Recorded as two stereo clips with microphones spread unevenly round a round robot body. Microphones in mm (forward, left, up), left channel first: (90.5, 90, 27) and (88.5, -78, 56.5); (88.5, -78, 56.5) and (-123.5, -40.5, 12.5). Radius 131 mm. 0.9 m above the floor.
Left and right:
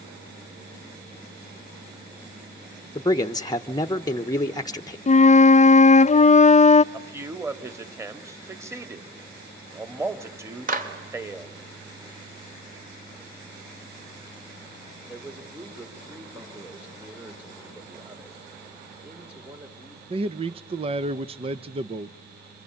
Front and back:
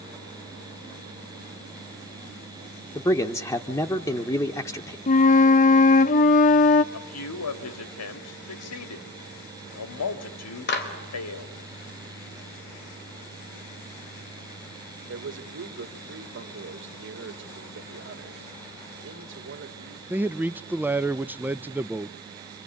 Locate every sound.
3.0 s a man speaking: 75° left, 1.0 m
5.1 s a flute: 50° left, 0.5 m
6.9 s a man speaking: 15° right, 2.5 m
10.7 s a clap: 50° right, 4 m
15.1 s a man speaking: straight behind, 2.5 m
20.1 s a man speaking: 135° right, 0.7 m